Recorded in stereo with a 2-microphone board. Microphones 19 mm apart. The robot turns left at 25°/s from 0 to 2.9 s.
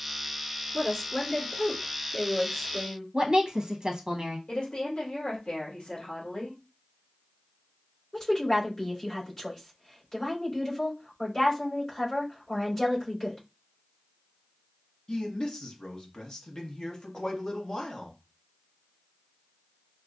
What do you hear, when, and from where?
0.7 s a woman speaking: 50° left, 2.5 m; by 3.0 s straight ahead, 2.5 m
3.1 s a woman speaking: 40° right (ahead or behind), 0.8 m
4.5 s a woman speaking: 35° left (ahead or behind), 1.4 m
8.1 s a woman speaking: 20° left (ahead or behind), 2.5 m
15.1 s a man speaking: 35° left (ahead or behind), 1.0 m